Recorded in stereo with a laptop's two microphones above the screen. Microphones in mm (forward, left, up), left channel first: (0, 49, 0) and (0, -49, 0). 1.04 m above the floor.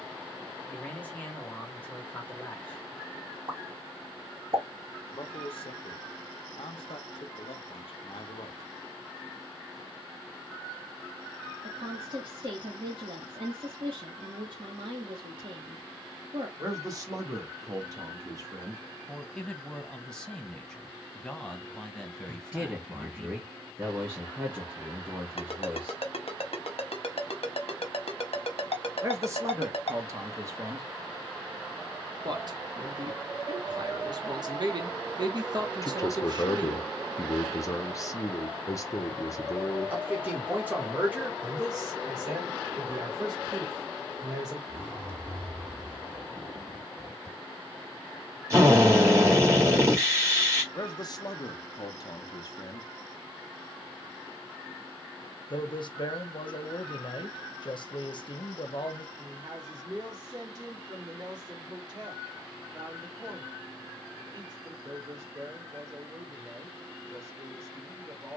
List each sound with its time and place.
0.7 s a man speaking: 15° left (ahead or behind), 1.0 m
3.5 s a pop: 60° right (ahead or behind), 1.8 m
5.1 s a man speaking: 65° left (ahead or behind), 0.6 m
11.6 s a woman speaking: 50° right (ahead or behind), 1.2 m
16.6 s a man speaking: 35° right (ahead or behind), 1.4 m
19.1 s a man speaking: 10° left (ahead or behind), 1.0 m
22.3 s a man speaking: 15° right (ahead or behind), 1.8 m
25.4 s a ringtone: 80° left, 0.8 m
29.0 s a man speaking: 30° right (ahead or behind), 0.8 m
32.2 s a man speaking: 45° right (ahead or behind), 0.9 m
35.8 s a man speaking: 35° left (ahead or behind), 0.6 m
39.9 s a man speaking: 15° right (ahead or behind), 1.2 m
41.4 s a man speaking: 35° right (ahead or behind), 1.2 m
44.7 s a zipper: 25° right (ahead or behind), 1.1 m
48.5 s a drill: 30° right (ahead or behind), 1.6 m
50.7 s a man speaking: 40° left (ahead or behind), 0.5 m
55.5 s a man speaking: 50° left (ahead or behind), 0.7 m
59.2 s a woman speaking: 45° right (ahead or behind), 1.7 m
64.8 s a man speaking: 30° right (ahead or behind), 2.0 m